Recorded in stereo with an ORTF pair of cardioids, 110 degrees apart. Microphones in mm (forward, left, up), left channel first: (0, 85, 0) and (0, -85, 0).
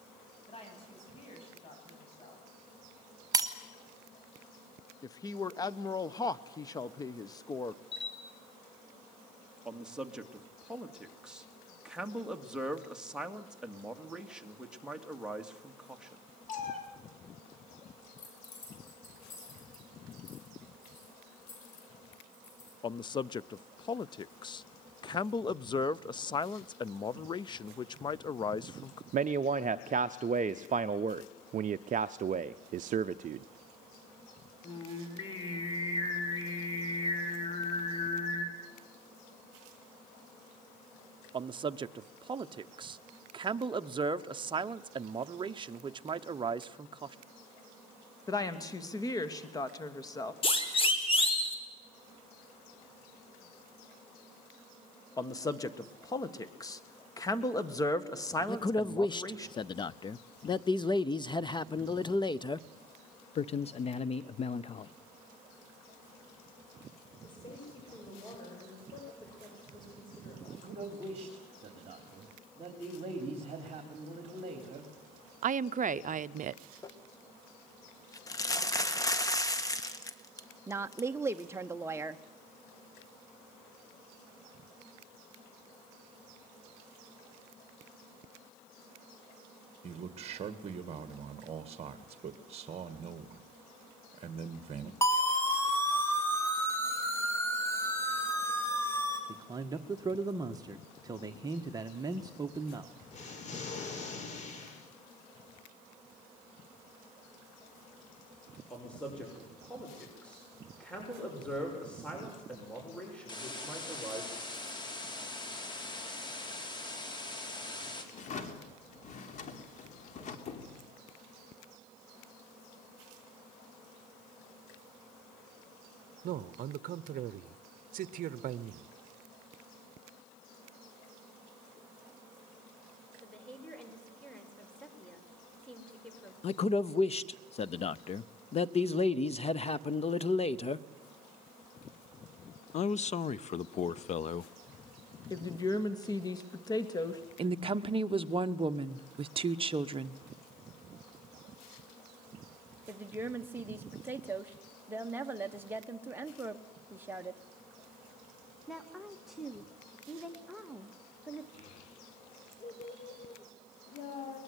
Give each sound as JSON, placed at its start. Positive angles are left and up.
{"t": 0.5, "sound": "a woman speaking", "azimuth_deg": 35, "distance_m": 10.0}
{"t": 3.3, "sound": "breaking glass", "azimuth_deg": -25, "distance_m": 2.5}
{"t": 5.0, "sound": "a man speaking", "azimuth_deg": 25, "distance_m": 1.0}
{"t": 7.9, "sound": "a camera shutter", "azimuth_deg": 35, "distance_m": 7.5}
{"t": 9.7, "sound": "a man speaking", "azimuth_deg": -5, "distance_m": 2.0}
{"t": 16.5, "sound": "a cat meowing", "azimuth_deg": 55, "distance_m": 4.5}
{"t": 18.2, "sound": "keys jangling", "azimuth_deg": 55, "distance_m": 9.5}
{"t": 22.8, "sound": "a man speaking", "azimuth_deg": 30, "distance_m": 0.5}
{"t": 29.1, "sound": "a man speaking", "azimuth_deg": -55, "distance_m": 0.6}
{"t": 34.6, "sound": "singing", "azimuth_deg": 35, "distance_m": 4.5}
{"t": 41.3, "sound": "a man speaking", "azimuth_deg": -30, "distance_m": 1.1}
{"t": 48.3, "sound": "a woman speaking", "azimuth_deg": 25, "distance_m": 2.5}
{"t": 50.4, "sound": "a siren", "azimuth_deg": 35, "distance_m": 4.0}
{"t": 55.2, "sound": "a man speaking", "azimuth_deg": 20, "distance_m": 1.8}
{"t": 58.5, "sound": "a man speaking", "azimuth_deg": 30, "distance_m": 0.6}
{"t": 63.4, "sound": "a man speaking", "azimuth_deg": 40, "distance_m": 0.7}
{"t": 67.2, "sound": "a woman speaking", "azimuth_deg": 30, "distance_m": 8.0}
{"t": 70.5, "sound": "a man speaking", "azimuth_deg": -40, "distance_m": 4.0}
{"t": 75.4, "sound": "a woman speaking", "azimuth_deg": -55, "distance_m": 0.6}
{"t": 76.8, "sound": "crumpling", "azimuth_deg": 20, "distance_m": 1.9}
{"t": 80.7, "sound": "a woman speaking", "azimuth_deg": -15, "distance_m": 0.8}
{"t": 89.8, "sound": "a man speaking", "azimuth_deg": -40, "distance_m": 1.8}
{"t": 95.0, "sound": "a siren", "azimuth_deg": 15, "distance_m": 5.5}
{"t": 99.3, "sound": "a man speaking", "azimuth_deg": -25, "distance_m": 1.4}
{"t": 103.1, "sound": "an explosion", "azimuth_deg": 50, "distance_m": 5.0}
{"t": 108.7, "sound": "a man speaking", "azimuth_deg": 5, "distance_m": 6.5}
{"t": 113.3, "sound": "a hiss", "azimuth_deg": 30, "distance_m": 4.5}
{"t": 118.1, "sound": "a drawer", "azimuth_deg": 55, "distance_m": 3.0}
{"t": 120.5, "sound": "a squeak", "azimuth_deg": 50, "distance_m": 3.5}
{"t": 126.2, "sound": "a man speaking", "azimuth_deg": -60, "distance_m": 0.9}
{"t": 133.2, "sound": "a woman speaking", "azimuth_deg": 5, "distance_m": 5.0}
{"t": 136.4, "sound": "a man speaking", "azimuth_deg": 40, "distance_m": 0.8}
{"t": 142.7, "sound": "a man speaking", "azimuth_deg": 45, "distance_m": 0.6}
{"t": 145.3, "sound": "a woman speaking", "azimuth_deg": 25, "distance_m": 1.8}
{"t": 147.4, "sound": "a woman speaking", "azimuth_deg": -35, "distance_m": 1.0}
{"t": 152.9, "sound": "a woman speaking", "azimuth_deg": -15, "distance_m": 1.4}
{"t": 158.7, "sound": "a woman speaking", "azimuth_deg": 0, "distance_m": 1.8}
{"t": 161.5, "sound": "a child speaking", "azimuth_deg": 50, "distance_m": 4.5}